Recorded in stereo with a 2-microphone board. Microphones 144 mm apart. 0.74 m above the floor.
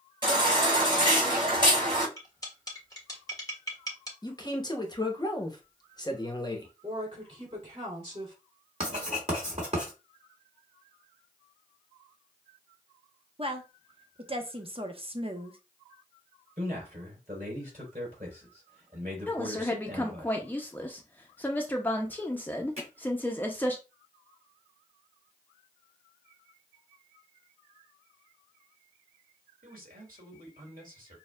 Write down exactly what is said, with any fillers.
You came to it through a grove, said the young lady. Or I could keep accounts of... Well, it does seem sort of smooth. Soon after, the ladies took their places and made the porters Alistair had become by. quite useless, so Mister Bonteen said, since his such It was absolutely unnecessary.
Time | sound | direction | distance
0.2 | a baby crying | 35° right (ahead or behind) | 3 m
2.2 | cutlery clinking | 25° left (ahead or behind) | 1.5 m
4.2 | a man speaking | 30° left (ahead or behind) | 0.9 m
6.8 | a woman speaking | 40° right (ahead or behind) | 3 m
8.8 | writing | 50° right (ahead or behind) | 2 m
13.4 | a woman speaking | 40° right (ahead or behind) | 0.8 m
16.6 | a man speaking | 55° right (ahead or behind) | 3.5 m
19.3 | a woman speaking | 15° left (ahead or behind) | 0.6 m
22.8 | hammering | 50° right (ahead or behind) | 2 m
29.6 | a man speaking | 70° right (ahead or behind) | 2.0 m